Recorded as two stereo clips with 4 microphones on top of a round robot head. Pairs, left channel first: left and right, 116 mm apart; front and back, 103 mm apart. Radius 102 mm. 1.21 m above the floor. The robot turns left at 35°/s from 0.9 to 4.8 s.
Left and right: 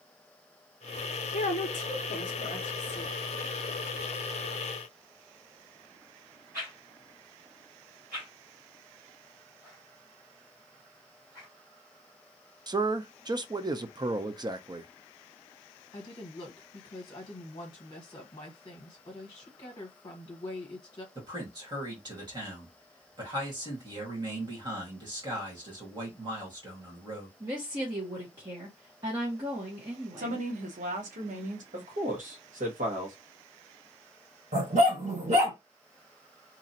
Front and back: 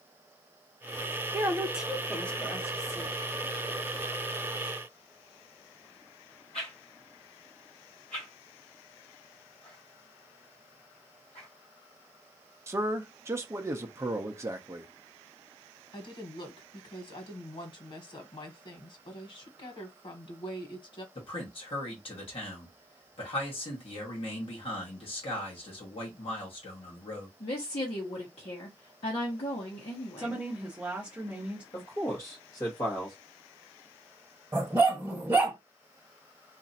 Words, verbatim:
There are no T-pins for us to see. Sir, just what is a pearl exactly? I didn't look because I didn't want to mess up my things, but I should gather from the way it's done. The prince hurried to the town, but Hyacinthia remained behind, disguised as a white milestone on the road. Miss Celia wouldn't care, and I'm going anyway. Summoning his last remaining... Of course, said Files.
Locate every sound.
1.3 s a woman speaking: 110° left, 1.0 m; by 3.1 s 50° left, 1.0 m
6.5 s a whoosh: 50° right, 2 m
12.7 s a man speaking: 130° right, 0.6 m
15.9 s a woman speaking: 35° left, 1.2 m
21.1 s a man speaking: 35° right, 1.6 m
27.4 s a woman speaking: 30° right, 1.0 m
30.2 s a woman speaking: 100° right, 1.0 m
31.7 s a man speaking: 70° right, 1.4 m
34.5 s a dog barking: 110° right, 2 m